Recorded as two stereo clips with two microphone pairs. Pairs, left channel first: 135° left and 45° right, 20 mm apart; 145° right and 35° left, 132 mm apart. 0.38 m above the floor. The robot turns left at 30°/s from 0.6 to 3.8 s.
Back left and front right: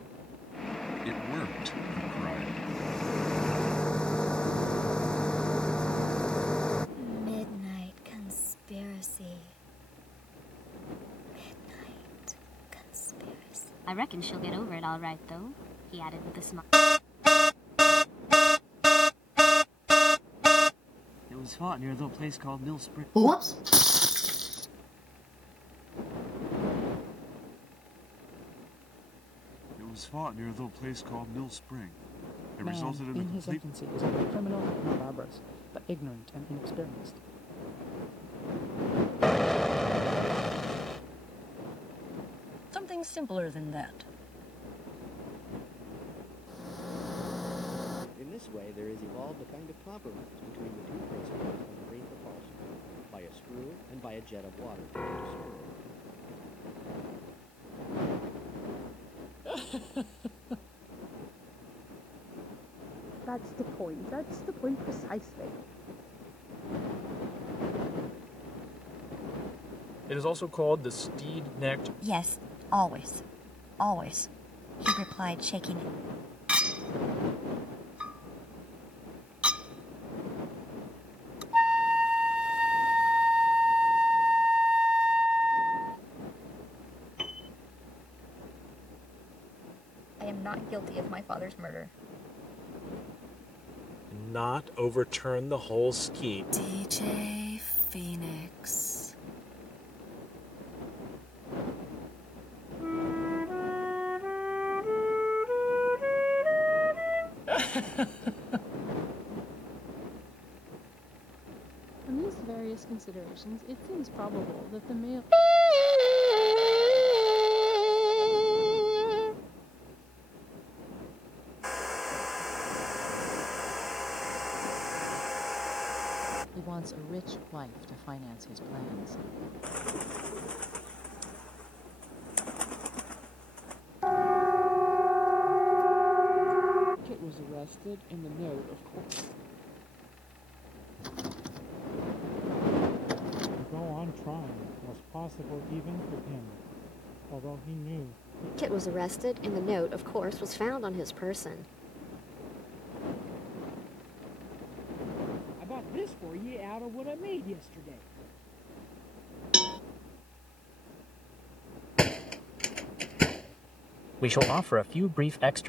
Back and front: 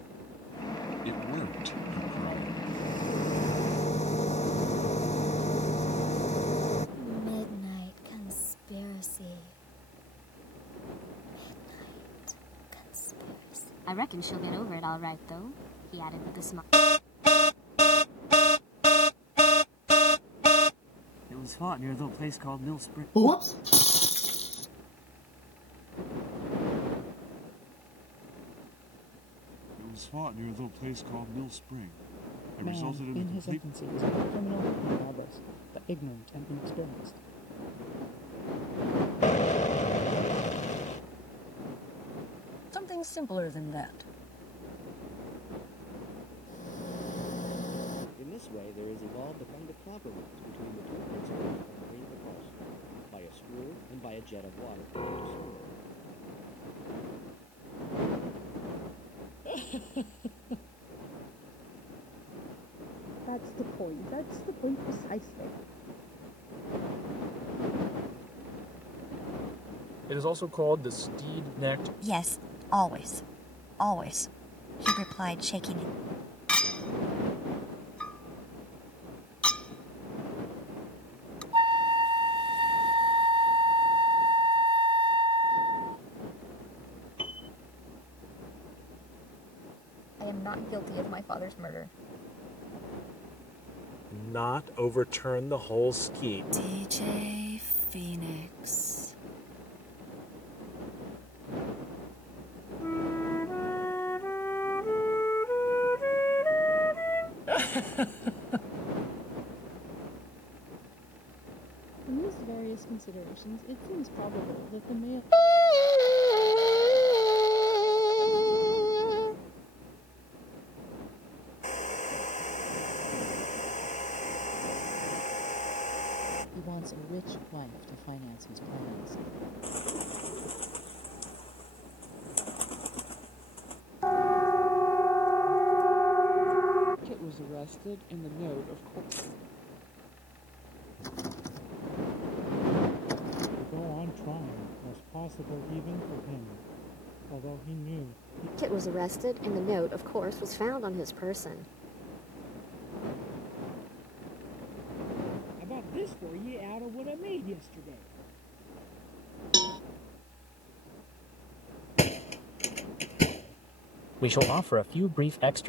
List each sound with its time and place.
1.1 s a man speaking: 135° right; by 2.5 s straight behind
2.7 s a rattle: 145° right; by 6.9 s straight behind
7.0 s whispering: 100° right
13.9 s a woman speaking: 150° left
16.7 s an alarm: 125° right
21.3 s a man speaking: 75° right
23.1 s breaking glass: 110° right
29.8 s a man speaking: 40° left
32.6 s a man speaking: 145° right
39.2 s an explosion: 145° right
42.7 s a woman speaking: 85° right
46.5 s a rattle: 130° right
48.2 s a man speaking: straight behind
55.0 s a piano: 170° left
59.5 s a giggle: 145° right
63.3 s a woman speaking: 160° right
70.1 s a man speaking: 65° left
72.0 s a woman speaking: 55° right
74.8 s a clink: 65° right
81.5 s a flute: 10° right
87.2 s a piano: 100° right
90.2 s a woman speaking: 95° right
94.1 s a man speaking: 140° right
96.5 s a woman speaking: 40° left
102.8 s a flute: 70° right
107.5 s a giggle: 140° left
112.1 s a woman speaking: 125° right
115.3 s singing: 85° right
121.6 s a hair dryer: 125° right
126.5 s a woman speaking: 160° right
129.6 s a bird: 170° left
134.0 s a siren: 75° right
137.1 s a woman speaking: 65° right
139.1 s crumpling: 70° right
141.0 s a rattle: 75° right
143.6 s a man speaking: 170° right
148.6 s a woman speaking: 20° left
155.6 s a woman speaking: 10° left
159.5 s a cowbell: 15° right
162.0 s a door slam: straight behind
164.2 s a man speaking: 170° right